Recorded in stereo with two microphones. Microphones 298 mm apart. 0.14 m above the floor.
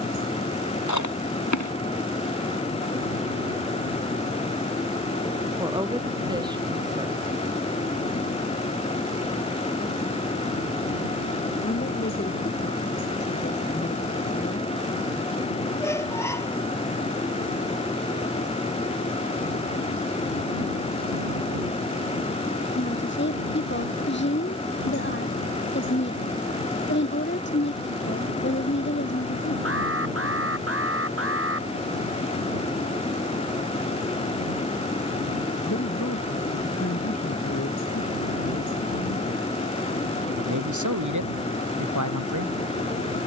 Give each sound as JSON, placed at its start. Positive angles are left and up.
{"t": 0.9, "sound": "chewing", "side_deg": 65}
{"t": 5.6, "sound": "a woman speaking", "side_deg": -15}
{"t": 11.6, "sound": "a woman speaking", "side_deg": 35}
{"t": 15.8, "sound": "a squeak", "side_deg": 10}
{"t": 22.8, "sound": "a woman speaking", "side_deg": 35}
{"t": 29.6, "sound": "an alarm", "side_deg": -45}
{"t": 35.7, "sound": "a man speaking", "side_deg": 60}
{"t": 40.4, "sound": "a man speaking", "side_deg": -75}